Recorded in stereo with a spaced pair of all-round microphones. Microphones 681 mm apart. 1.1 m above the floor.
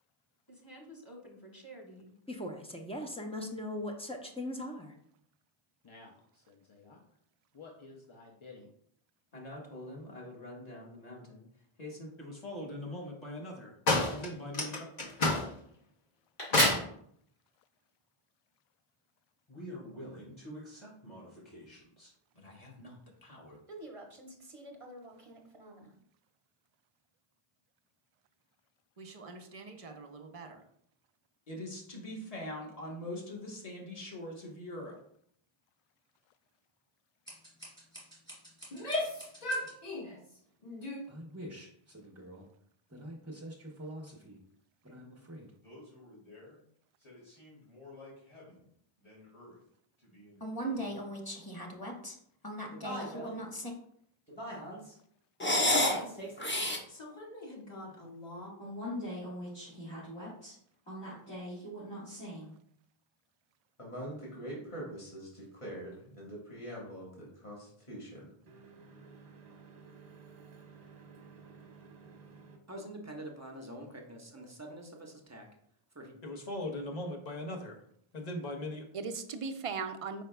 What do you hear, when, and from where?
0.5 s a woman speaking: 30° left (ahead or behind), 1.2 m
2.3 s a woman speaking: 10° left (ahead or behind), 0.6 m
5.8 s a man speaking: 50° left (ahead or behind), 0.6 m
9.3 s a man speaking: 70° left (ahead or behind), 1.5 m
12.2 s a man speaking: 40° left (ahead or behind), 1.2 m
13.9 s a door slam: 75° left (ahead or behind), 1.0 m
16.4 s a crack: 35° left (ahead or behind), 2.5 m
19.5 s a man speaking: 40° left (ahead or behind), 1.4 m
22.3 s a man speaking: 65° left (ahead or behind), 1.3 m
23.7 s a woman speaking: 50° right (ahead or behind), 1.0 m
29.0 s a woman speaking: 60° right (ahead or behind), 0.7 m
31.5 s a woman speaking: 60° left (ahead or behind), 1.2 m
37.3 s scissors: 5° left (ahead or behind), 2 m
38.7 s a shout: 75° left (ahead or behind), 1.3 m
41.1 s a man speaking: 20° right (ahead or behind), 0.8 m
45.6 s a man speaking: 70° left (ahead or behind), 1.8 m
50.4 s a woman speaking: 35° left (ahead or behind), 1.0 m
52.7 s a man speaking: 15° left (ahead or behind), 2 m
55.4 s breathing: 20° left (ahead or behind), 0.6 m
56.9 s a woman speaking: 85° left, 1.9 m
58.6 s a woman speaking: 35° left (ahead or behind), 2.5 m
63.8 s a man speaking: 50° left (ahead or behind), 1.4 m
68.5 s a microwave: 75° right (ahead or behind), 0.7 m
72.7 s a man speaking: 25° right (ahead or behind), 0.6 m
76.2 s a man speaking: 80° left, 1.1 m
78.9 s a woman speaking: 55° right (ahead or behind), 0.5 m